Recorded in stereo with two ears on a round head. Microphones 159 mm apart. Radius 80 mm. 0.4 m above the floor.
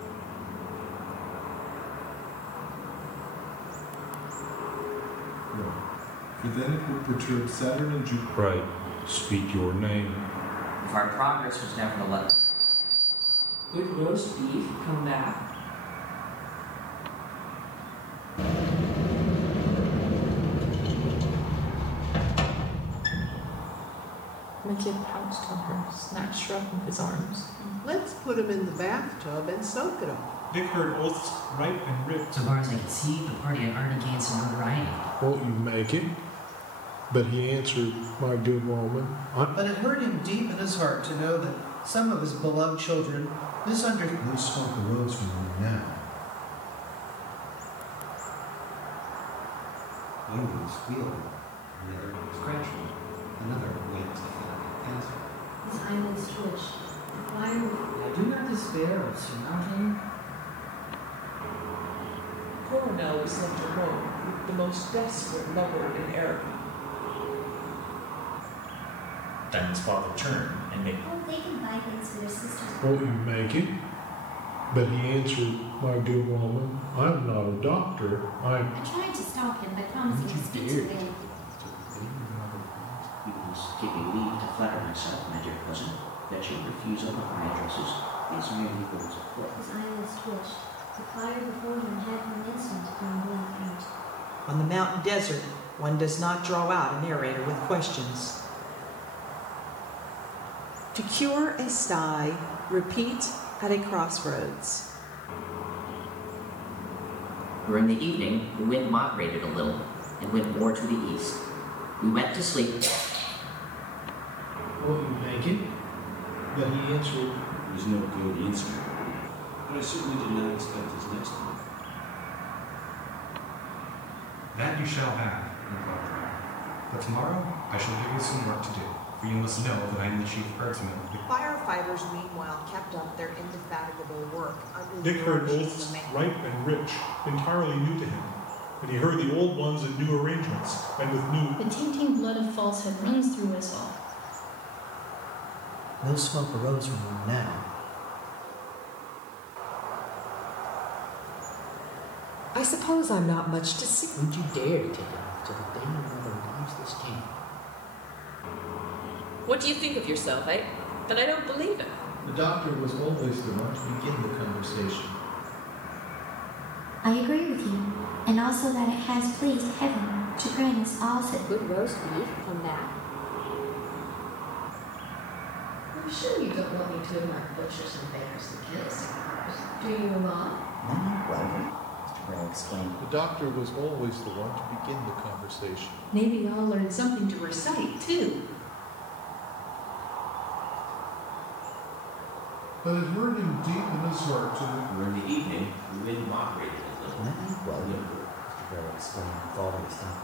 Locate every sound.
5.5 s a man speaking: 60° left (ahead or behind), 2.5 m
8.4 s a man speaking: 5° right (ahead or behind), 1.5 m
10.8 s a man speaking: 15° right (ahead or behind), 3 m
12.3 s an alarm clock: 30° right (ahead or behind), 1.5 m
13.7 s a woman speaking: 45° right (ahead or behind), 5.5 m
18.4 s a sliding door: 35° left (ahead or behind), 1.0 m
24.6 s a woman speaking: 10° left (ahead or behind), 1.1 m
27.8 s a woman speaking: 5° right (ahead or behind), 1.1 m
30.5 s a man speaking: 60° left (ahead or behind), 1.8 m
32.3 s a man speaking: 5° right (ahead or behind), 4 m
35.2 s a man speaking: 25° right (ahead or behind), 0.9 m
39.6 s a man speaking: 35° right (ahead or behind), 1.9 m
44.2 s a man speaking: 60° left (ahead or behind), 1.5 m
50.3 s a man speaking: 65° right (ahead or behind), 3.5 m
55.6 s a woman speaking: 55° right (ahead or behind), 5.5 m
58.0 s a man speaking: 40° right (ahead or behind), 5.5 m
62.6 s a woman speaking: 55° right (ahead or behind), 1.4 m
69.5 s a man speaking: 50° right (ahead or behind), 2.5 m
71.0 s a woman speaking: 30° right (ahead or behind), 3.5 m
72.8 s a man speaking: 50° right (ahead or behind), 1.3 m
78.8 s a woman speaking: 50° right (ahead or behind), 2.5 m
80.1 s a man speaking: 20° right (ahead or behind), 1.5 m
83.2 s a man speaking: 80° right, 6.5 m
89.6 s a woman speaking: 80° right, 3.5 m
94.5 s a man speaking: centre (ahead or behind), 1.1 m
101.0 s a woman speaking: 15° right (ahead or behind), 0.8 m
107.7 s a man speaking: 5° left (ahead or behind), 3.5 m
112.8 s a splash: 60° right (ahead or behind), 3.5 m
114.8 s a man speaking: 45° right (ahead or behind), 5.5 m
117.7 s a man speaking: 35° right (ahead or behind), 3 m
124.5 s a man speaking: 70° right (ahead or behind), 3 m
131.3 s a woman speaking: 5° left (ahead or behind), 1.5 m
135.0 s a man speaking: 35° left (ahead or behind), 1.3 m
141.6 s a woman speaking: 40° left (ahead or behind), 1.7 m
146.0 s a man speaking: 35° right (ahead or behind), 1.4 m
152.6 s a woman speaking: 25° left (ahead or behind), 1.1 m
154.2 s a man speaking: 30° left (ahead or behind), 1.2 m
159.5 s a woman speaking: 35° right (ahead or behind), 1.0 m
162.2 s a man speaking: 40° right (ahead or behind), 4 m
167.0 s a woman speaking: 15° right (ahead or behind), 2.5 m
171.5 s a woman speaking: 25° left (ahead or behind), 0.8 m
175.9 s a woman speaking: 65° right (ahead or behind), 3 m
180.8 s a man speaking: 20° left (ahead or behind), 1.6 m
183.0 s a man speaking: 30° right (ahead or behind), 1.1 m
186.1 s a woman speaking: 45° left (ahead or behind), 1.5 m
192.8 s a man speaking: 35° right (ahead or behind), 3 m
194.9 s a man speaking: 75° right (ahead or behind), 3.5 m
197.2 s a man speaking: 15° left (ahead or behind), 1.0 m